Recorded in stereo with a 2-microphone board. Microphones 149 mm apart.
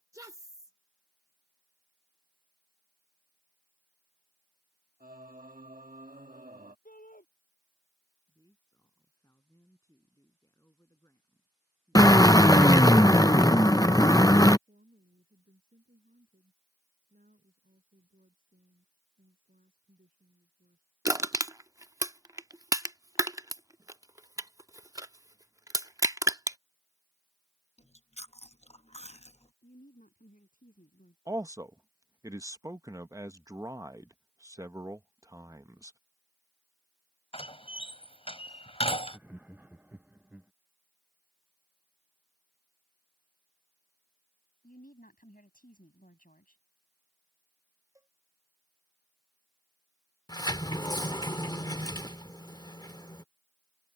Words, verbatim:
Yes! Uh... Did it! We saw how them two dudes got over the ground. Formerly it had been simply haunted. Now it was also blood-stained, and its glass condition was worse. You need not come here to tease me, Lord. Also, it is spoken of as dried several times. You need not come here to tease me, Lord George.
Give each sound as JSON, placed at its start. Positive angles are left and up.
{"t": 0.1, "sound": "a woman speaking", "side_deg": -20}
{"t": 5.0, "sound": "singing", "side_deg": -65}
{"t": 6.8, "sound": "a shout", "side_deg": 70}
{"t": 8.3, "sound": "a woman speaking", "side_deg": 20}
{"t": 11.9, "sound": "a drill", "side_deg": 25}
{"t": 14.7, "sound": "a woman speaking", "side_deg": -65}
{"t": 21.1, "sound": "crushing", "side_deg": -25}
{"t": 27.8, "sound": "chewing", "side_deg": 45}
{"t": 29.6, "sound": "a woman speaking", "side_deg": 65}
{"t": 31.3, "sound": "a man speaking", "side_deg": -20}
{"t": 37.3, "sound": "a door slam", "side_deg": 40}
{"t": 39.1, "sound": "laughter", "side_deg": -10}
{"t": 44.6, "sound": "a woman speaking", "side_deg": 70}
{"t": 48.0, "sound": "a cowbell", "side_deg": -20}
{"t": 50.3, "sound": "a sliding door", "side_deg": 30}